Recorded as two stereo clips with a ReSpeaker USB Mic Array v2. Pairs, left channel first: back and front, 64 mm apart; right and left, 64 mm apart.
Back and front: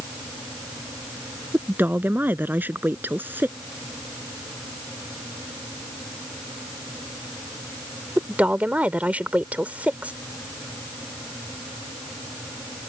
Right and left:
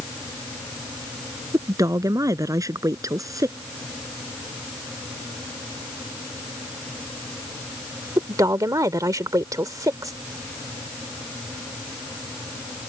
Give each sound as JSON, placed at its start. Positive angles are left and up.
{"t": 1.5, "sound": "a woman speaking", "azimuth_deg": 60}
{"t": 8.2, "sound": "a woman speaking", "azimuth_deg": 65}